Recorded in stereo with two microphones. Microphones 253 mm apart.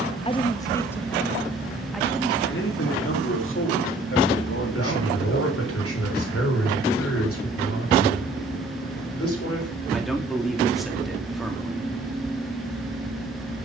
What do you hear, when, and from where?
0.2 s a woman speaking: 25° left (ahead or behind), 0.9 m; by 2.4 s centre (ahead or behind), 2.5 m
2.5 s a man speaking: 50° left (ahead or behind), 3.5 m
4.7 s a man speaking: 60° left (ahead or behind), 6.5 m
9.9 s a man speaking: centre (ahead or behind), 2.5 m